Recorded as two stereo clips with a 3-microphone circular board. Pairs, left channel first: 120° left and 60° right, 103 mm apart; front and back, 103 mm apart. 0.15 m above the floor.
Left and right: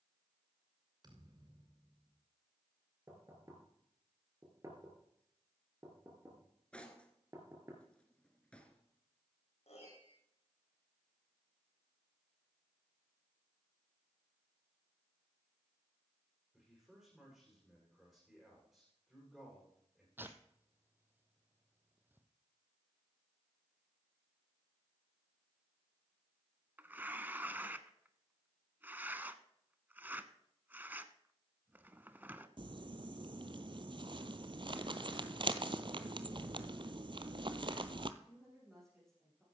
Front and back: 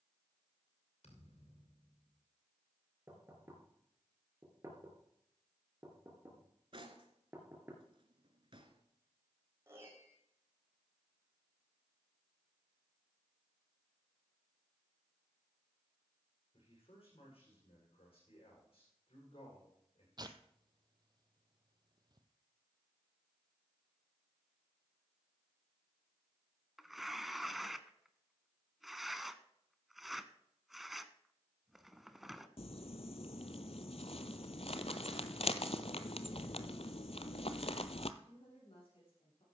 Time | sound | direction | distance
1.0 | a thud | 10° right | 5.5 m
3.1 | knocking | 115° right | 3 m
6.7 | cutlery clinking | 165° right | 1.4 m
9.7 | a piano | 115° left | 4 m
16.5 | a man speaking | 30° left | 9.5 m
20.2 | tearing paper | 130° right | 1.0 m
26.8 | tearing paper | 90° right | 0.6 m
32.6 | crumpling | 20° right | 0.7 m
38.2 | a woman speaking | 35° left | 6.5 m